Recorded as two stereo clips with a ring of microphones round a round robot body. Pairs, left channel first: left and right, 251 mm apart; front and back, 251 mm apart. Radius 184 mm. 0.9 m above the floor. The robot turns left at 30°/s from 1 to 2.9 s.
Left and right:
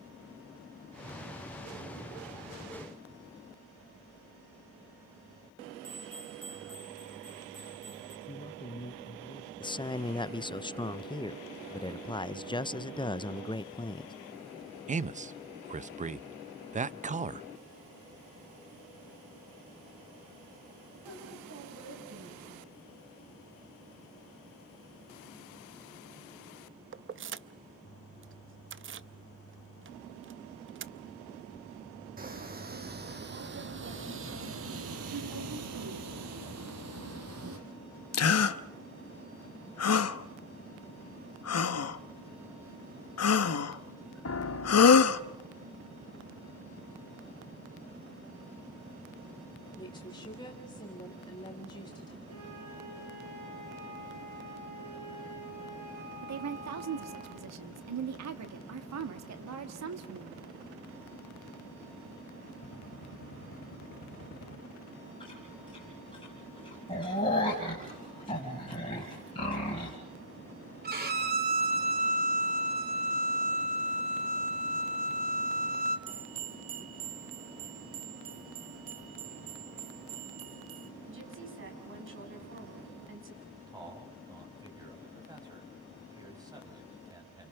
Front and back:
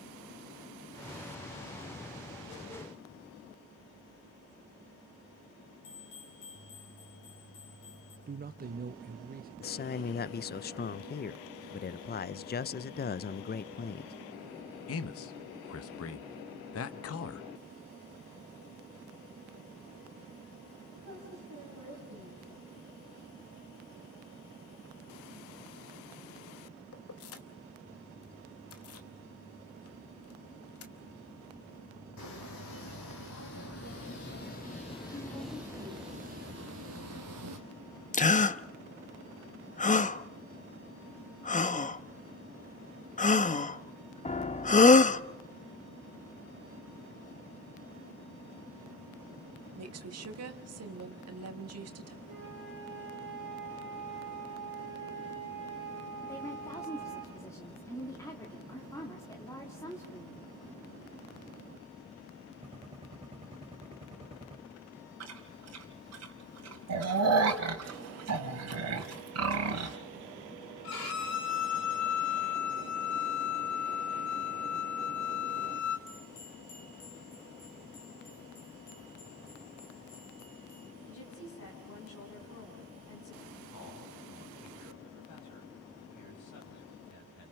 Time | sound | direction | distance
5.8 | a bell | 20° right | 7.5 m
8.3 | a man speaking | 145° left | 0.5 m
9.6 | a man speaking | 25° left | 0.5 m
14.9 | a man speaking | 30° right | 0.7 m
20.9 | a woman speaking | 130° right | 7 m
26.9 | keys jangling | 45° right | 0.7 m
32.2 | footsteps | 35° right | 3.5 m
38.1 | a gasp | 65° left | 0.9 m
44.2 | a piano | 65° left | 1.0 m
49.7 | a woman speaking | 165° left | 1.8 m
52.3 | a flute | 120° right | 6.5 m
56.2 | a woman speaking | 80° right | 1.8 m
62.6 | a gunshot | 110° left | 3.5 m
65.2 | chewing | 165° left | 2.5 m
70.8 | a violin | 40° right | 3.5 m
76.1 | a bell | 60° right | 1.4 m
81.0 | a woman speaking | 50° right | 6 m
83.5 | a man speaking | 15° right | 6.5 m